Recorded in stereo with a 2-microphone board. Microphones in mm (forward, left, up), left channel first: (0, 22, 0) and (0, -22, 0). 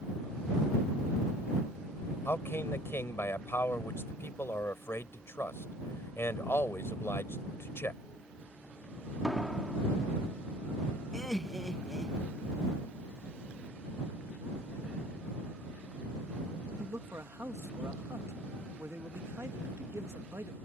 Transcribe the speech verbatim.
How came the king by a power which the people are afraid to trust and always obliged to check? Look for a house or a hut where they will be kind enough to give us a bite of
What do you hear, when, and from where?
2.2 s a man speaking: 65° left (ahead or behind)
9.2 s a door slam: 5° right (ahead or behind)
11.1 s laughter: 10° left (ahead or behind)
16.8 s a man speaking: 85° right